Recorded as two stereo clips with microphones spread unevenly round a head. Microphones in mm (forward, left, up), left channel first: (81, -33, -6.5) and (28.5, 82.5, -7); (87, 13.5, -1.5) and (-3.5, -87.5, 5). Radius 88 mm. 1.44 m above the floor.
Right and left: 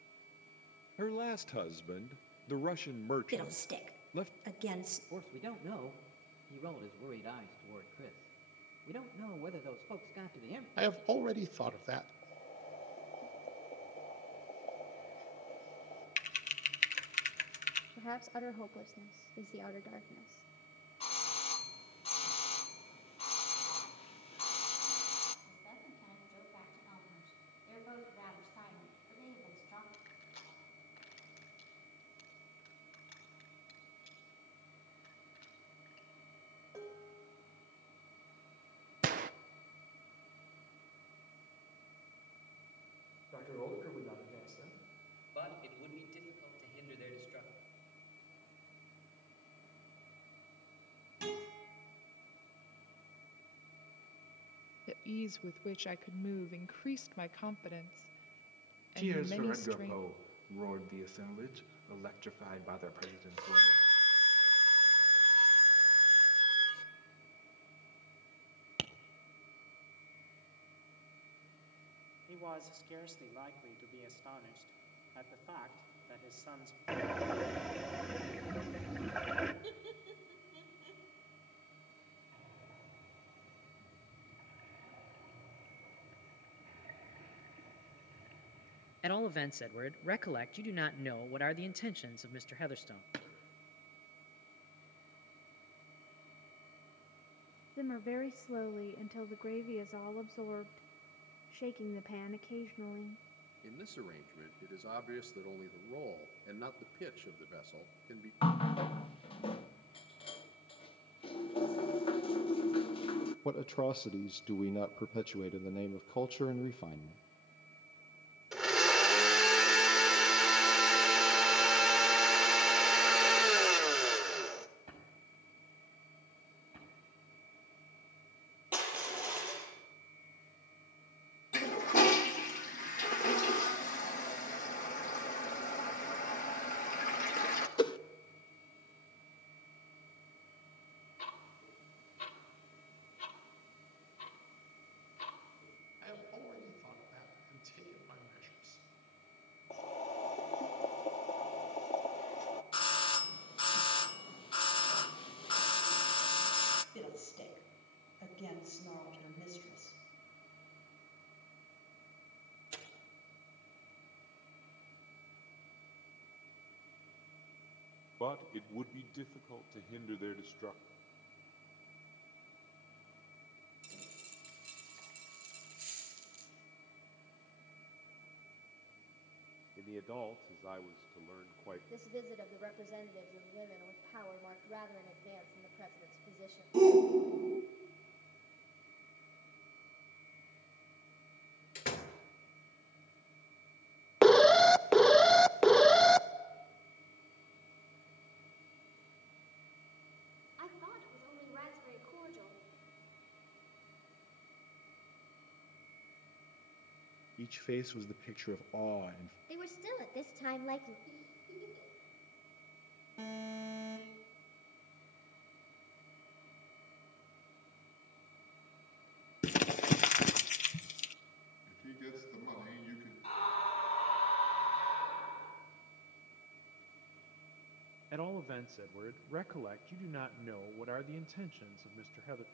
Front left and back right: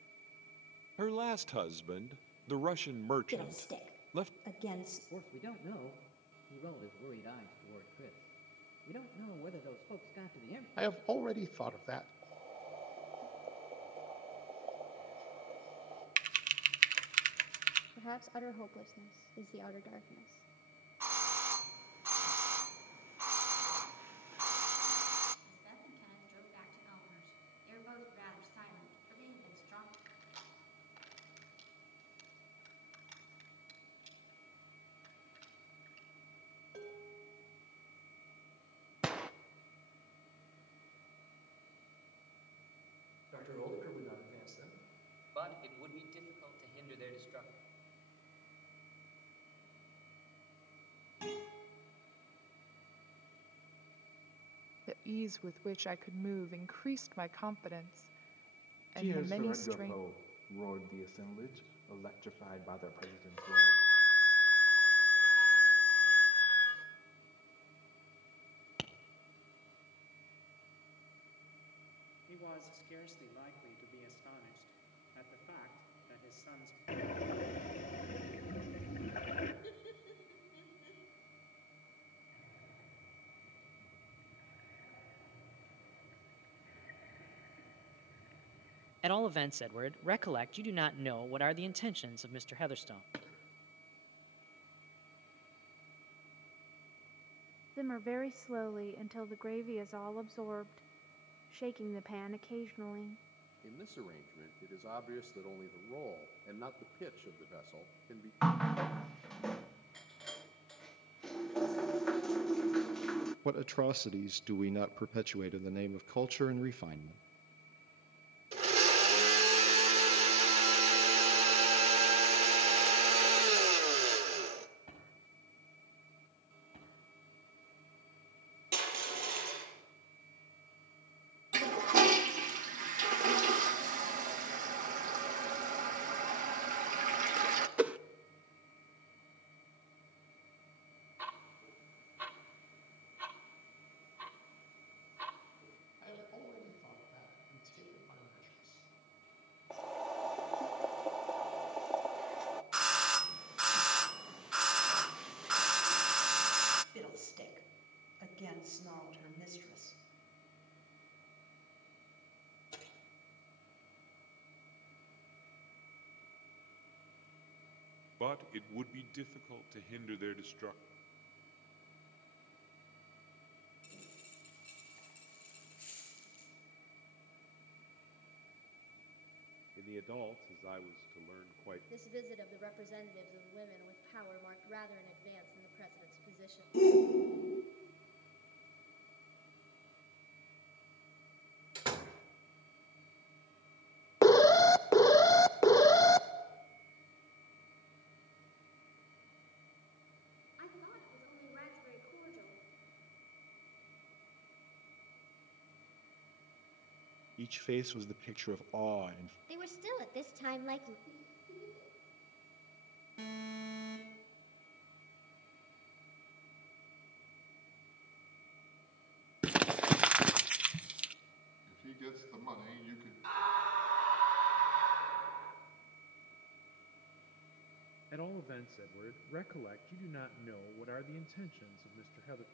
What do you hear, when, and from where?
1.0 s a man speaking: 95° right, 0.6 m
3.3 s a woman speaking: 115° left, 2.5 m
5.1 s a man speaking: 90° left, 1.6 m
10.8 s a man speaking: 130° left, 0.7 m
12.2 s boiling: 95° right, 4 m
16.2 s typing on a keyboard: 115° right, 0.9 m
18.0 s a woman speaking: 10° right, 1.1 m
21.0 s a doorbell: 65° right, 0.9 m
25.4 s a woman speaking: 140° right, 9 m
29.9 s crushing: 110° right, 6 m
36.7 s dishes clattering: 170° right, 4.5 m
39.0 s a gunshot: 145° left, 0.6 m
43.3 s a man speaking: 140° right, 6 m
45.4 s a man speaking: 80° right, 7 m
51.2 s a guitar: 150° left, 9.5 m
54.9 s a woman speaking: 65° right, 0.5 m
59.0 s a man speaking: 115° left, 2 m
63.0 s a flute: 125° left, 1.6 m
68.8 s tapping: 140° left, 0.6 m
72.3 s a man speaking: 65° left, 3 m
76.9 s breathing: 30° left, 2 m
79.6 s laughter: 90° left, 5.5 m
82.3 s breathing: 90° left, 7 m
89.0 s a man speaking: 90° right, 0.5 m
93.1 s a drawer: 150° left, 1.7 m
97.8 s a woman speaking: 45° right, 0.5 m
103.6 s a man speaking: 150° left, 1.4 m
108.4 s a running tap: 40° right, 0.7 m
113.5 s a man speaking: 130° right, 0.5 m
118.5 s a blender: 160° right, 1.5 m
124.9 s a drawer: 170° left, 6 m
128.7 s crushing: 165° right, 7 m
131.5 s a toilet flushing: 115° right, 1.7 m
137.8 s a whoosh: 60° right, 0.8 m
141.2 s ticking: 60° right, 3 m
146.0 s a man speaking: 115° left, 9.5 m
149.7 s boiling: 45° right, 1.6 m
152.7 s a doorbell: 45° right, 0.7 m
156.9 s a woman speaking: 120° right, 7.5 m
162.7 s tearing paper: 115° left, 4.5 m
168.2 s a man speaking: 130° right, 1.0 m
173.8 s a dropped coin: 130° left, 7 m
179.8 s a man speaking: 155° right, 0.7 m
181.9 s a woman speaking: 175° right, 2 m
186.7 s a shout: 60° left, 2.5 m
191.8 s a door slam: 80° right, 3 m
194.2 s an alarm: 20° left, 1.0 m
200.6 s a woman speaking: 85° left, 6.5 m
207.4 s a man speaking: 100° right, 0.7 m
209.5 s a woman speaking: 105° right, 1.9 m
211.1 s a giggle: 150° left, 9.5 m
213.2 s an alarm: 170° right, 4.5 m
219.4 s crumpling: 50° right, 0.7 m
221.7 s a man speaking: 85° right, 8.5 m
223.2 s a scream: 120° right, 8.5 m
228.1 s a man speaking: 90° left, 0.7 m